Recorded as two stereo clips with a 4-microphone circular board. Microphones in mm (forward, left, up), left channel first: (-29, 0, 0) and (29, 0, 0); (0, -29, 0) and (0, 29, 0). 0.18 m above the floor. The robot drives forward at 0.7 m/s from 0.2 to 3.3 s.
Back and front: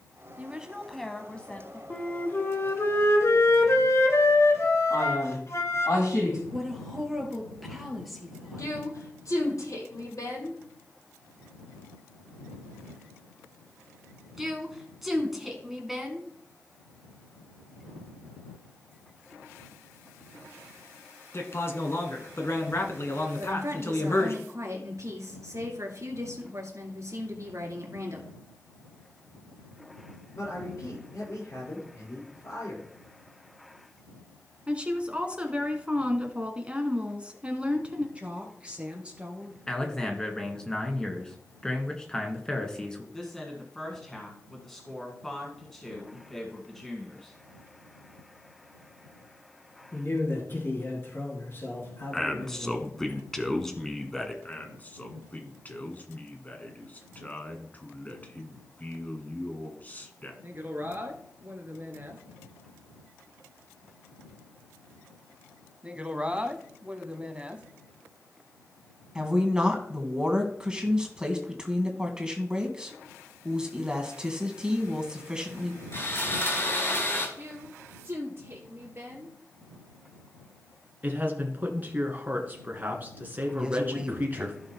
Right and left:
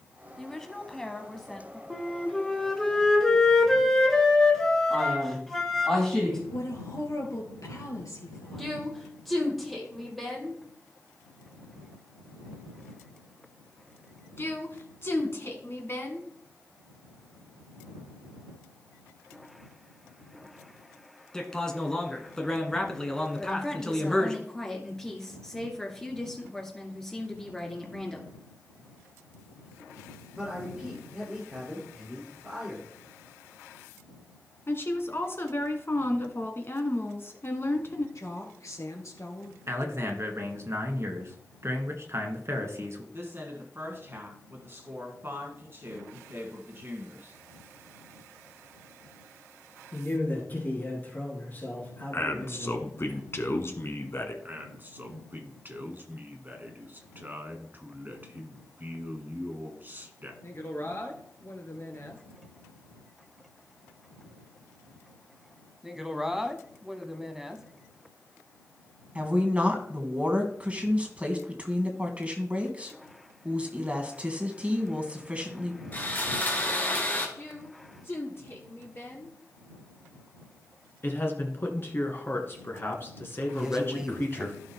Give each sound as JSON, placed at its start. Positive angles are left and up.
{"t": 0.4, "sound": "a woman speaking", "azimuth_deg": -20, "distance_m": 1.0}
{"t": 1.9, "sound": "a flute", "azimuth_deg": -155, "distance_m": 0.9}
{"t": 4.9, "sound": "a man speaking", "azimuth_deg": -175, "distance_m": 5.0}
{"t": 6.5, "sound": "a woman speaking", "azimuth_deg": -90, "distance_m": 3.0}
{"t": 8.6, "sound": "a woman speaking", "azimuth_deg": 180, "distance_m": 5.5}
{"t": 14.4, "sound": "a woman speaking", "azimuth_deg": -85, "distance_m": 1.8}
{"t": 21.3, "sound": "a man speaking", "azimuth_deg": -165, "distance_m": 1.7}
{"t": 23.4, "sound": "a woman speaking", "azimuth_deg": -10, "distance_m": 2.5}
{"t": 30.3, "sound": "a man speaking", "azimuth_deg": 165, "distance_m": 5.0}
{"t": 34.7, "sound": "a woman speaking", "azimuth_deg": -65, "distance_m": 1.6}
{"t": 38.1, "sound": "a woman speaking", "azimuth_deg": -70, "distance_m": 3.0}
{"t": 39.7, "sound": "a man speaking", "azimuth_deg": 105, "distance_m": 1.9}
{"t": 43.1, "sound": "a woman speaking", "azimuth_deg": 100, "distance_m": 1.8}
{"t": 49.9, "sound": "a man speaking", "azimuth_deg": -140, "distance_m": 3.5}
{"t": 52.1, "sound": "a man speaking", "azimuth_deg": -100, "distance_m": 1.3}
{"t": 54.5, "sound": "a man speaking", "azimuth_deg": 130, "distance_m": 1.5}
{"t": 60.4, "sound": "a woman speaking", "azimuth_deg": -50, "distance_m": 2.5}
{"t": 65.8, "sound": "a woman speaking", "azimuth_deg": 20, "distance_m": 1.0}
{"t": 69.2, "sound": "a woman speaking", "azimuth_deg": 55, "distance_m": 1.7}
{"t": 75.9, "sound": "sawing", "azimuth_deg": -145, "distance_m": 2.5}
{"t": 77.4, "sound": "a woman speaking", "azimuth_deg": -45, "distance_m": 3.5}
{"t": 81.0, "sound": "a man speaking", "azimuth_deg": -50, "distance_m": 2.0}
{"t": 83.6, "sound": "a man speaking", "azimuth_deg": 30, "distance_m": 1.0}